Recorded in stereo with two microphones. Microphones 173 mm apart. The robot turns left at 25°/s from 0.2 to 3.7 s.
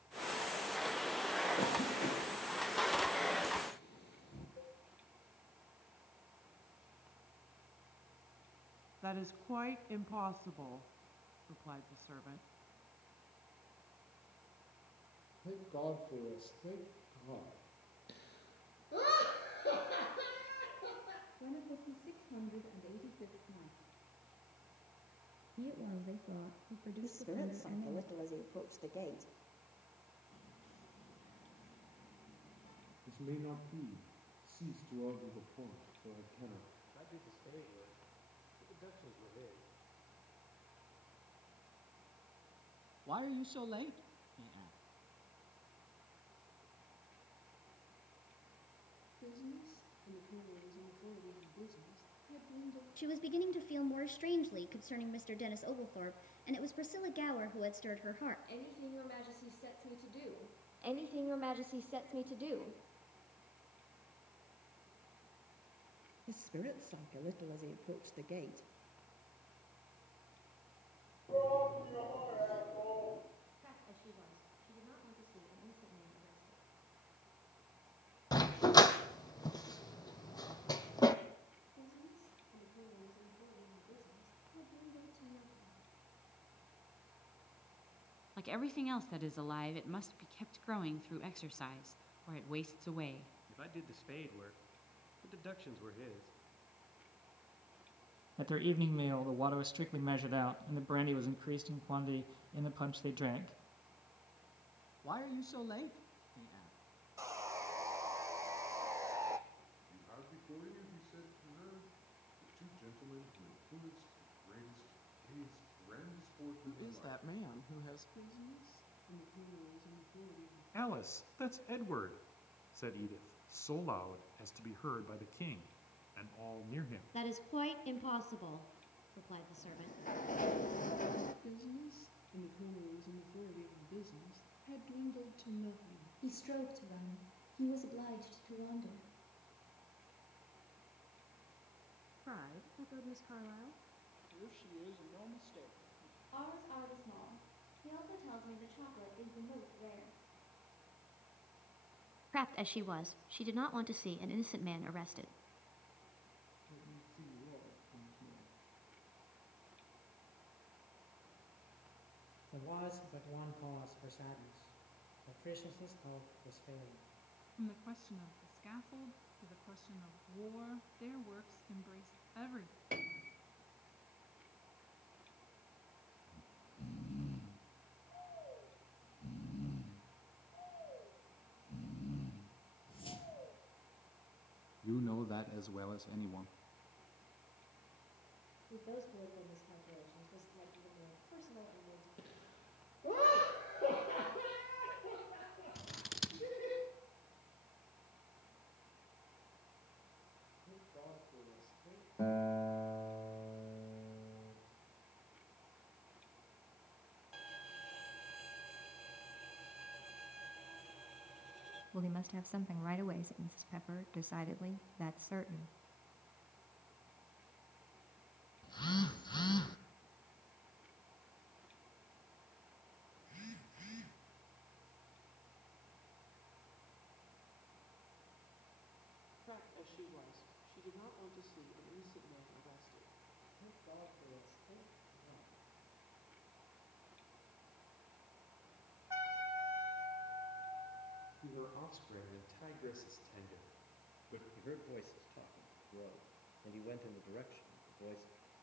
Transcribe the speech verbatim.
"That is quite impossible," replied the servant. Thank God for us. Thank God. one thousand six hundred eighty-fifth night. He it was, they thought, who produced the spirit sank a little as he approached the gate. This may not be. Cease to argue the point, for I cannot. That be the spirit word. The productions were big. Why are you so late? He asked. Business? She was beginning to feel more strangely concerning Mister Dennis Oglethorpe, and it was Priscilla Gower who had stirred her heart. Anything your majesty sets me to do. Anything your majesty sets me to do. His spirit sank a little as he approached the gate. Pressed as she was, she did not want to see an innocent man arrested. Business, and Napoleon's important business, had dwindled to nothing. Like everything else that is alive, it must be kept growing through exercise, or it wastes away. If I did the spade work, the deductions were his. At their evening meal, the water was strictly measured out, and the brandy was increased in quantity in the punch they drank. Why are you so late? He asked. You have before you, he said to her, the two gentlemen who influenced the greatest, gayest, grandest sportsman alive. Who is that man who has business? Alice, that's Edward, said Edith, so loud as to be heard by the king and all near him. That is quite impossible, replied the servant. Business, and Napoleon's authority on business, had dwindled to nothing. He strove to run. He was obliged to wander. Pride, echoed Miss Carlyle. Here she is, and no mistake. Ours are the small. He also tells me the chocolate is the most rare. Trapped as she was, she did not want to see an innocent man arrested. Let me see you all once more. There was but one cause for sadness. Patricius's hope was failing. From the question of the scaffold to the question of war, their works embraced everything. You know that as well as anyone. With those political miscalculations, this led even more personal and more difficult. Thank God for us. Well, he must have something right away, said Missus Pepper, decidedly. That's certain. Trapped as she was, she did not want to see an innocent man arrested. Thank God for us. Thank God. To her offspring, the tigress is tender. But he heard voices talking in the grove, and he went in the direction of the voices.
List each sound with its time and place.
1.6 s a cough: 35° left (ahead or behind), 5 m; by 4.5 s 75° left (ahead or behind), 5 m
4.6 s a cowbell: 65° left (ahead or behind), 4 m
9.0 s a woman speaking: 15° right (ahead or behind), 1.3 m
15.4 s a man speaking: 30° left (ahead or behind), 5.5 m
18.1 s laughter: 75° left (ahead or behind), 6.5 m
21.4 s a woman speaking: 60° left (ahead or behind), 4 m
25.6 s a woman speaking: 55° right (ahead or behind), 2.0 m
27.0 s a woman speaking: 15° left (ahead or behind), 4 m
30.3 s whispering: 40° left (ahead or behind), 2 m
33.1 s a man speaking: 30° right (ahead or behind), 4 m
36.9 s a man speaking: 25° left (ahead or behind), 6.5 m
43.1 s a man speaking: 30° right (ahead or behind), 1.2 m
49.2 s a woman speaking: 60° left (ahead or behind), 5.5 m
53.0 s a woman speaking: 50° left (ahead or behind), 1.9 m
58.5 s a woman speaking: 75° left (ahead or behind), 5.5 m
60.8 s a woman speaking: 10° right (ahead or behind), 4 m
66.3 s a woman speaking: 50° right (ahead or behind), 2.5 m
71.3 s a shout: 35° left (ahead or behind), 6.5 m
73.6 s a woman speaking: 10° right (ahead or behind), 8.5 m
78.3 s a dog barking: 25° left (ahead or behind), 1.6 m
81.8 s a woman speaking: 80° left, 8 m
88.4 s a woman speaking: 5° left (ahead or behind), 1.3 m
93.5 s a man speaking: centre (ahead or behind), 1.8 m
98.4 s a man speaking: 25° right (ahead or behind), 1.1 m
105.0 s a man speaking: 20° left (ahead or behind), 1.7 m
107.2 s sawing: 15° right (ahead or behind), 1.6 m
109.9 s a man speaking: centre (ahead or behind), 10 m
116.7 s a woman speaking: 25° left (ahead or behind), 1.2 m
118.2 s a woman speaking: 60° left (ahead or behind), 4 m
120.7 s a man speaking: 15° left (ahead or behind), 1.6 m
127.1 s a woman speaking: 40° left (ahead or behind), 2 m
129.6 s a sliding door: 50° left (ahead or behind), 1.6 m
131.4 s a woman speaking: 65° left (ahead or behind), 4 m
136.2 s a woman speaking: 65° left (ahead or behind), 6 m
142.3 s a woman speaking: 20° right (ahead or behind), 1.3 m
144.3 s a woman speaking: 5° left (ahead or behind), 5 m
146.3 s a woman speaking: 40° left (ahead or behind), 10 m
152.3 s a woman speaking: 10° right (ahead or behind), 1.1 m
156.7 s a man speaking: 55° left (ahead or behind), 8 m
162.5 s a man speaking: 65° left (ahead or behind), 5 m
167.6 s a woman speaking: 5° left (ahead or behind), 1.2 m
172.9 s a piano: 50° right (ahead or behind), 0.6 m
176.3 s snoring: 40° left (ahead or behind), 1.9 m
182.9 s a whoosh: 30° left (ahead or behind), 2.5 m
184.8 s a man speaking: 25° left (ahead or behind), 1.1 m
188.7 s a woman speaking: 40° left (ahead or behind), 7.5 m
192.2 s laughter: 50° left (ahead or behind), 8 m
195.8 s scissors: centre (ahead or behind), 2.5 m
200.7 s a man speaking: 25° left (ahead or behind), 7 m
202.2 s a guitar: 15° left (ahead or behind), 5 m
207.3 s a violin: centre (ahead or behind), 4 m
211.9 s a woman speaking: 10° right (ahead or behind), 1.1 m
218.6 s a phone buzzing: 25° left (ahead or behind), 1.2 m
223.2 s a phone buzzing: 50° right (ahead or behind), 1.9 m
229.5 s a woman speaking: 30° left (ahead or behind), 7 m
233.6 s a man speaking: 75° left (ahead or behind), 7.5 m
239.1 s a trumpet: 15° right (ahead or behind), 6 m
241.4 s a man speaking: 55° left (ahead or behind), 7 m
244.6 s a man speaking: 70° left (ahead or behind), 3 m